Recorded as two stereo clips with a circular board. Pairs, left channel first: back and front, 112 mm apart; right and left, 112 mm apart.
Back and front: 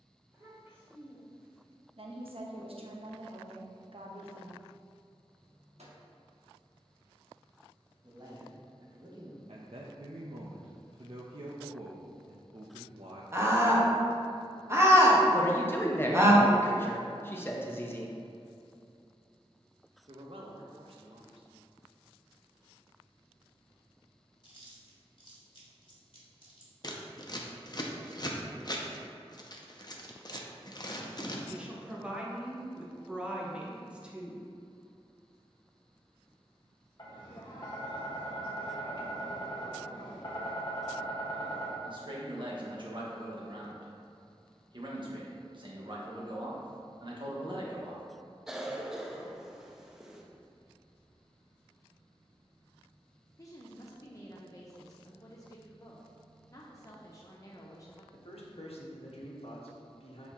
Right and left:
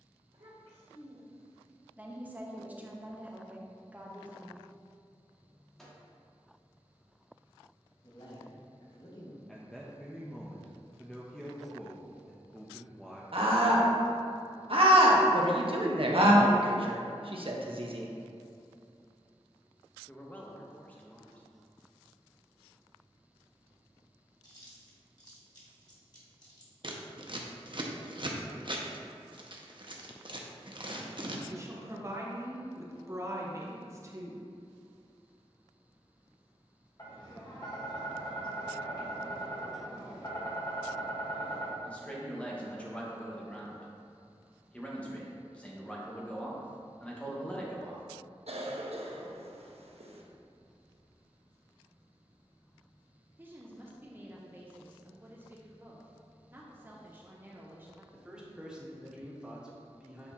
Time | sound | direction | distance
0.3 | a child speaking | 60° left | 1.7 m
2.0 | a woman speaking | 15° left | 0.9 m
5.8 | a microwave | 5° right | 1.2 m
8.0 | a man speaking | 45° right | 1.1 m
9.5 | a man speaking | 5° right | 0.6 m
13.3 | a scream | 65° left | 1.2 m
15.3 | a man speaking | 110° left | 0.7 m
20.1 | a man speaking | 15° right | 0.9 m
24.4 | chewing | 140° right | 1.5 m
26.8 | scissors | 130° left | 0.6 m
31.5 | a woman speaking | 70° left | 0.9 m
37.0 | tapping | 135° right | 1.3 m
41.8 | a man speaking | 15° right | 1.1 m
48.5 | a cough | 85° left | 0.8 m
53.4 | a woman speaking | 145° left | 0.6 m
58.1 | a man speaking | 170° left | 1.2 m